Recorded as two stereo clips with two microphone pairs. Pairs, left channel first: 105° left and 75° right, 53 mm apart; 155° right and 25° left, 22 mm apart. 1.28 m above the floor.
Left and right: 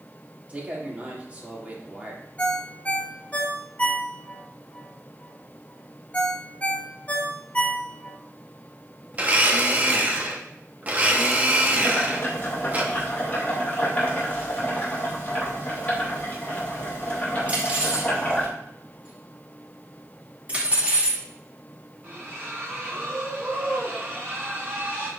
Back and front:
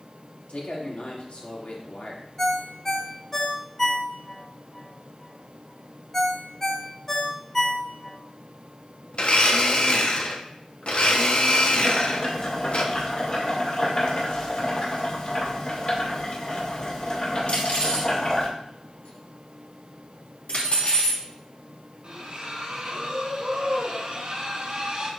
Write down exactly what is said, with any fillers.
Take out your nine to slow away the wire.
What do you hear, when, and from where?
0.5 s a man speaking: 135° right, 2.5 m
2.4 s a ringtone: 145° left, 0.9 m
9.1 s a blender: 130° right, 1.1 m
11.8 s boiling: 165° left, 2.5 m
17.5 s cutlery clinking: 140° right, 2.5 m
22.0 s a splash: 15° right, 3 m